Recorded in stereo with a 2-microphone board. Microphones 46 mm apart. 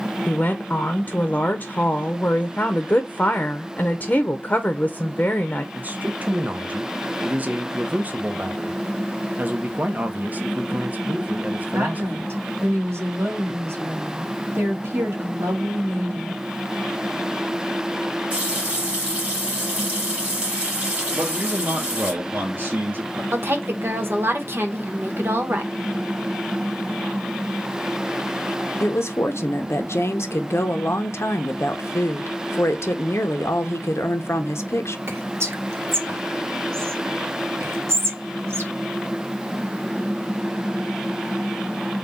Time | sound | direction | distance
0.3 | a woman speaking | 30° left (ahead or behind) | 0.5 m
5.8 | a man speaking | 35° right (ahead or behind) | 0.7 m
11.7 | a woman speaking | 65° right (ahead or behind) | 1.5 m
18.3 | a running tap | 30° right (ahead or behind) | 2.5 m
21.1 | a man speaking | 45° right (ahead or behind) | 1.0 m
23.3 | a woman speaking | 55° right (ahead or behind) | 1.0 m
28.8 | a woman speaking | 70° left (ahead or behind) | 0.7 m
35.1 | whispering | 70° right (ahead or behind) | 1.2 m